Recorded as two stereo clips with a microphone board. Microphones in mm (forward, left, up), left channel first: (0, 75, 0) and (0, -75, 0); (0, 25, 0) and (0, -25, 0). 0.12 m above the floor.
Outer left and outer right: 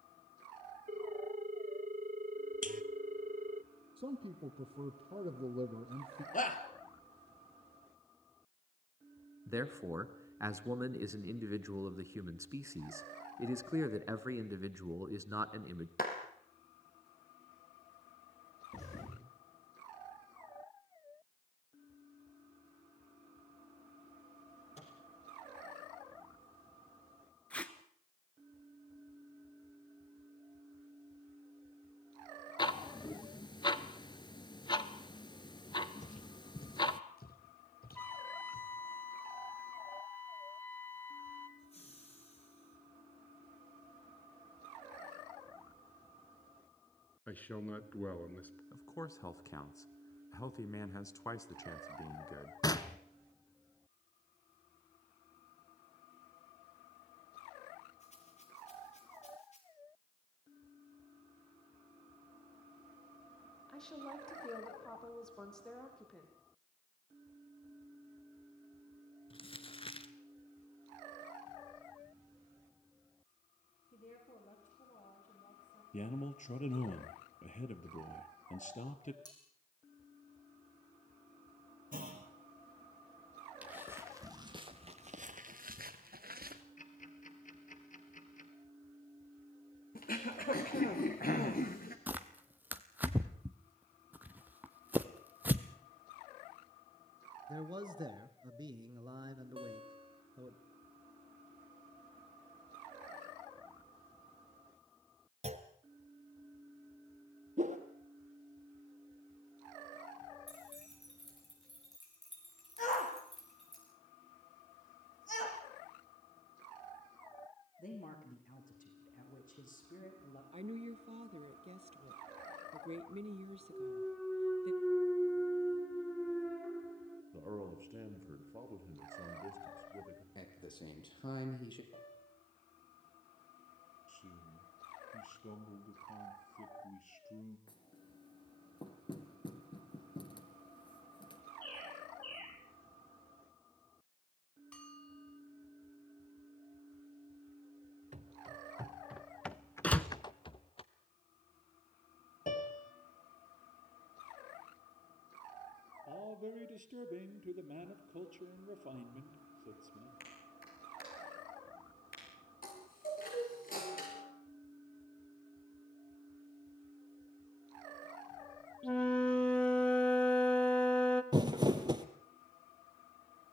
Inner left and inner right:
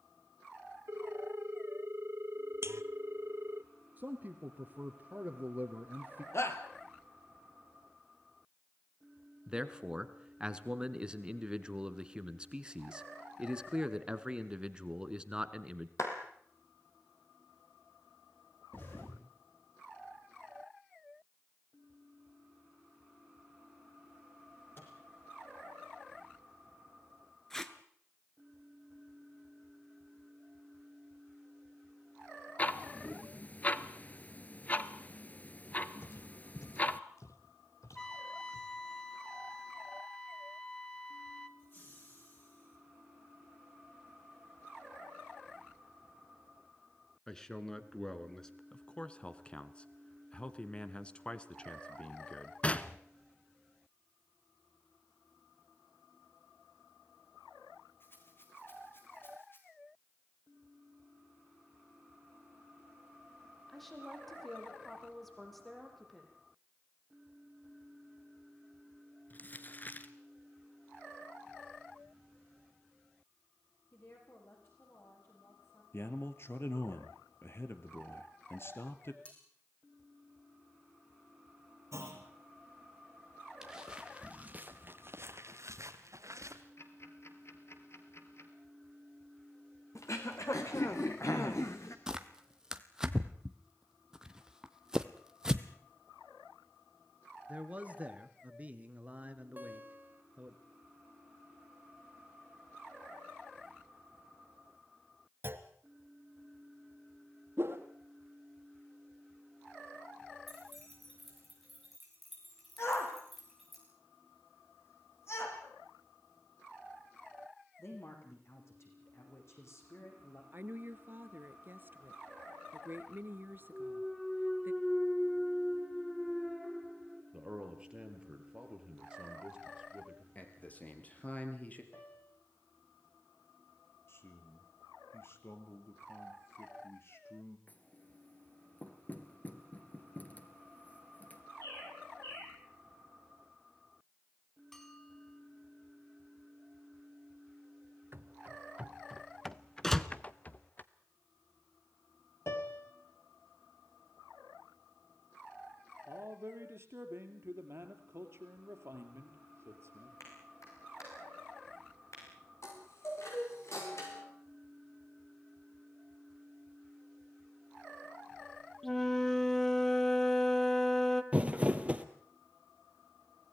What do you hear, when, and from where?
0.9 s a ringtone: 60° right (ahead or behind), 0.8 m
2.6 s a buzzer: 65° right (ahead or behind), 0.8 m
4.0 s a man speaking: 35° right (ahead or behind), 1.7 m
6.3 s a shout: 60° left (ahead or behind), 2 m
9.5 s a man speaking: 20° right (ahead or behind), 1.3 m
16.0 s a clap: 75° left (ahead or behind), 3.5 m
18.7 s a thud: 50° left (ahead or behind), 10 m
24.8 s a microwave: 45° left (ahead or behind), 5 m
27.5 s tape being pulled: 10° left (ahead or behind), 1.3 m
32.6 s ticking: 30° left (ahead or behind), 0.8 m
36.0 s footsteps: 50° left (ahead or behind), 1.2 m; by 38.7 s 80° left, 3.5 m
38.0 s a trumpet: 15° left (ahead or behind), 1.4 m
41.6 s laughter: 45° left (ahead or behind), 6 m
47.3 s a man speaking: 10° left (ahead or behind), 1.6 m
48.7 s a man speaking: 20° left (ahead or behind), 1.1 m
52.6 s knocking: 25° left (ahead or behind), 1.0 m
58.0 s a rattle: 50° left (ahead or behind), 4 m
63.7 s a woman speaking: 5° left (ahead or behind), 5 m
69.3 s crumpling: 40° left (ahead or behind), 1.4 m
73.9 s a woman speaking: 55° left (ahead or behind), 9 m
75.9 s a man speaking: 55° left (ahead or behind), 2 m
79.2 s cutlery clinking: 25° left (ahead or behind), 5 m
81.9 s a clunk: 65° right (ahead or behind), 4.5 m
83.6 s footsteps: 10° right (ahead or behind), 3.5 m; by 86.6 s 85° right, 3 m
86.8 s ticking: 60° left (ahead or behind), 2.5 m
90.0 s throat clearing: 75° left (ahead or behind), 2.5 m
92.1 s tearing paper: 10° right (ahead or behind), 1.1 m
97.5 s a man speaking: 30° right (ahead or behind), 1.6 m
99.6 s a guitar: 35° right (ahead or behind), 1.6 m
105.4 s a clunk: 50° right (ahead or behind), 1.5 m
107.6 s a whoosh: 55° right (ahead or behind), 2.5 m
110.5 s keys jangling: centre (ahead or behind), 7.5 m
112.8 s a shout: 55° left (ahead or behind), 5.5 m
117.8 s a man speaking: 60° left (ahead or behind), 6 m
120.5 s a woman speaking: 45° right (ahead or behind), 1.5 m
123.7 s a clunk: 5° left (ahead or behind), 3 m
127.3 s a man speaking: 20° right (ahead or behind), 3 m
130.3 s a man speaking: 30° left (ahead or behind), 3.5 m
131.9 s a piano: 40° left (ahead or behind), 6 m
134.1 s a man speaking: 55° left (ahead or behind), 3 m
137.7 s knocking: 30° left (ahead or behind), 2 m
141.6 s a bird: 70° left (ahead or behind), 4 m
144.7 s a bell: 10° left (ahead or behind), 2.5 m
148.1 s running footsteps: 50° right (ahead or behind), 0.8 m; by 150.8 s 40° left (ahead or behind), 1.3 m
149.8 s a door slam: 10° left (ahead or behind), 0.9 m
152.5 s a piano: 60° left (ahead or behind), 2.5 m
156.1 s a man speaking: 60° right (ahead or behind), 3 m
160.2 s a clap: 80° left, 7.5 m
162.6 s a chime: 70° left (ahead or behind), 7.5 m
168.8 s a flute: 5° left (ahead or behind), 1.3 m
171.3 s crumpling: 30° right (ahead or behind), 1.4 m